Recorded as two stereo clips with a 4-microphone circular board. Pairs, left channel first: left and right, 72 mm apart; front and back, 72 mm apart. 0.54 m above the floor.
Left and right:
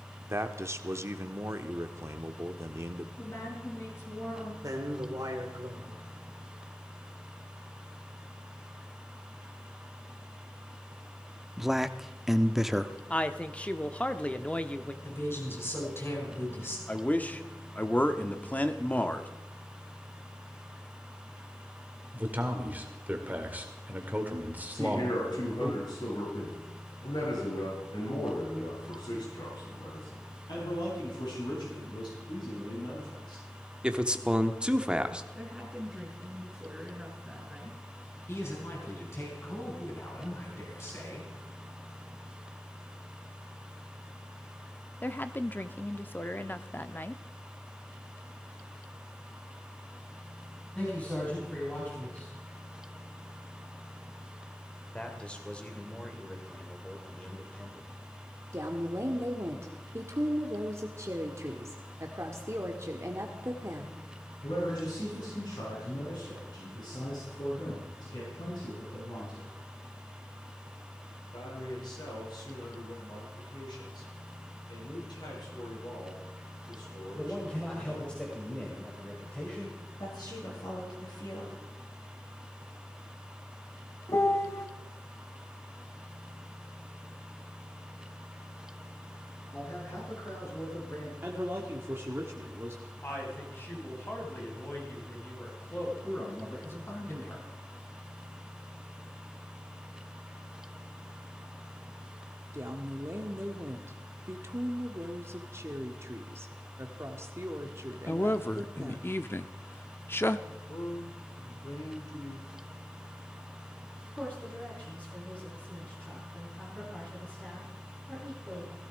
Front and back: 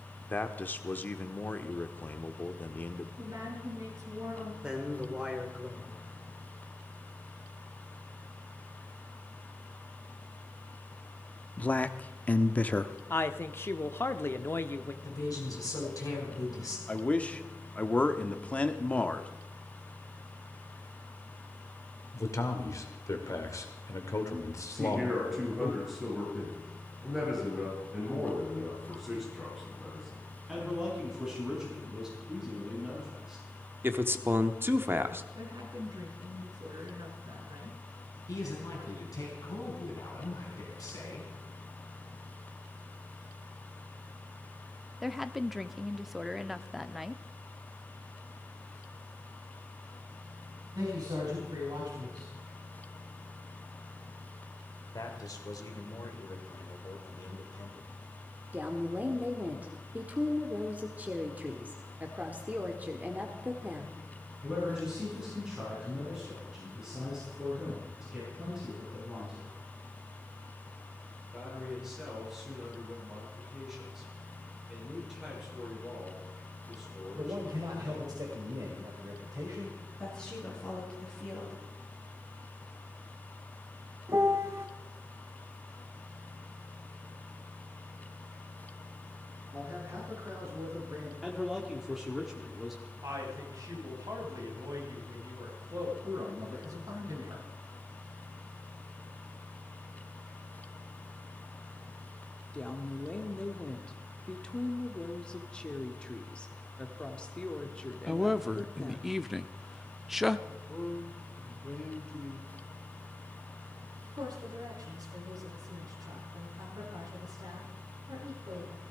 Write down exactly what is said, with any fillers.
Baptist was even more irreclaimable than the individual. The man who makes war than the wire grow. Black and bitter. I think she will hardly annoy you with the visions of solitary Buddhists. I wish I were in the planet Mars. The Tommies, their packs, and accoutrements. See, here are two hundred silver pennies, and that is enough, and more than enough for six drops of medicine. And her liking for Sir Richard was easily manifest. If it spun too fast. But I've been drinking before enough that night. He isn't likely to take cold without him, I dare say. There had been drinking and disorder enough that night. Thank you, Sergeant, for your watchfulness. Baptist was even more irreclaimable than the independent. Down the lane they went, between the rows of cherry trees, across the orchard and up the path. However, Josephus contrived another strategy besides the foregoing to get plenty of what they wanted. Battery itself soon underwent modifications, and new types were evolved to store. But one cannot help accepting men like a reputation. Bathsheba followed to the field. I'll have half a crown's worth of bread. And her liking for Sir Richard was, I think she will hardly annoy you when you are close. Her own mother is a fine in her. Down the lane they went, between the rows of cherry trees, across the orchard. However, in the evening, Chuck. Of course, the directions for using the sewage truck and the proper part of the staff are equally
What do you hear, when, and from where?
0.2 s a man speaking: 55° right, 1.0 m
3.2 s a woman speaking: 140° left, 6.5 m
4.6 s a man speaking: 105° right, 2 m
11.6 s a man speaking: 15° right, 0.6 m
13.1 s a woman speaking: 30° left, 0.8 m
15.0 s a woman speaking: 40° left, 6.5 m
16.9 s a man speaking: 50° left, 1.0 m
22.1 s a man speaking: 30° right, 2 m
24.7 s a man speaking: 95° left, 6.5 m
30.5 s a man speaking: 100° left, 4.5 m
33.8 s a man speaking: 155° right, 0.9 m
35.4 s a woman speaking: 175° right, 6.5 m
38.3 s a man speaking: 40° left, 4.5 m
45.0 s a woman speaking: 100° left, 0.6 m
50.8 s a man speaking: 160° left, 4.5 m
54.9 s a man speaking: 15° left, 2.5 m
58.5 s a woman speaking: 120° right, 1.4 m
64.4 s a man speaking: 100° left, 6.5 m
71.2 s a man speaking: 100° left, 8.5 m
77.2 s a man speaking: 165° left, 2.5 m
80.0 s a woman speaking: 80° left, 9 m
84.1 s a piano: 135° left, 0.9 m
89.5 s a man speaking: 135° left, 6.5 m
91.2 s a man speaking: 95° right, 1.5 m
93.0 s a woman speaking: 150° left, 4.5 m
96.0 s a man speaking: 145° left, 5 m
102.5 s a woman speaking: 65° right, 1.3 m
108.1 s a woman speaking: 100° left, 0.7 m
110.5 s a man speaking: 75° left, 1.9 m
114.0 s a woman speaking: 160° left, 7.5 m